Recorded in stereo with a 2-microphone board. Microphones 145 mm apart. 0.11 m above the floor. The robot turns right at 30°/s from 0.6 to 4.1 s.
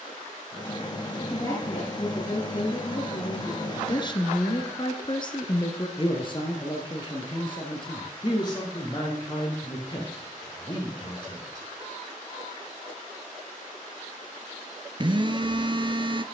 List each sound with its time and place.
1.2 s a woman speaking: 25° left, 2 m; by 3.8 s 105° left, 2 m
3.9 s a woman speaking: 30° left (ahead or behind), 1.3 m; by 5.9 s 35° left (ahead or behind), 1.3 m
6.0 s a man speaking: 35° left (ahead or behind), 1.8 m
8.2 s a man speaking: 30° left (ahead or behind), 2.0 m
15.0 s a phone buzzing: 35° right (ahead or behind), 0.5 m